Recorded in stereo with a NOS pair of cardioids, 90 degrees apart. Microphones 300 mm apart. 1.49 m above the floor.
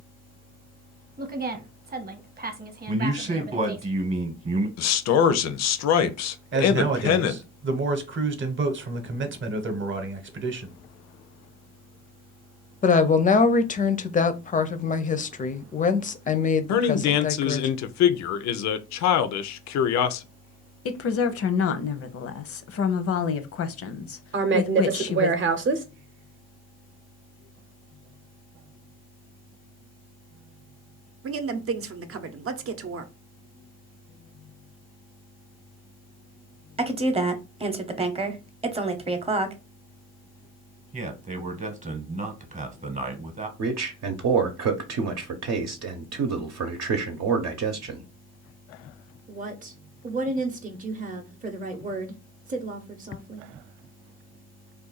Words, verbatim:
Look again, said Link, passing his hand when back. When you say blood, do you mean human? The stars and stripes, As and the pennant. The Moors cruised in boats from the commencement of their marauding expedition. But I will now return to that part of my history whence I made the Turning dances into figure is a childish curiosity. It preserved her not, nevertheless, from a volley of questions. Our magnificent warehouses. Bring in them things from the cupboard and let's get to work. I could do that, answered the banker. It's only three o'clock. Yet they were destined not to pass the night without. Rich and poor cook too much for taste and too little for nutrition or digestion. What, what an instinct you have for the right word, said Lawford softly.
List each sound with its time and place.
1.2 s a woman speaking: 35° right, 1.0 m
2.9 s a man speaking: 30° right, 1.0 m
4.8 s a man speaking: 65° left, 0.6 m
6.5 s a man speaking: 40° right, 0.9 m
12.8 s a woman speaking: 30° left, 0.5 m
16.7 s a man speaking: 65° left, 0.5 m
20.9 s a woman speaking: 55° left, 0.7 m
24.3 s a woman speaking: 40° right, 0.8 m
31.2 s a woman speaking: 50° right, 0.7 m
36.8 s a woman speaking: 20° right, 0.8 m
40.9 s a man speaking: 25° right, 1.0 m
43.6 s a man speaking: 65° right, 0.8 m
49.3 s a woman speaking: 25° right, 0.7 m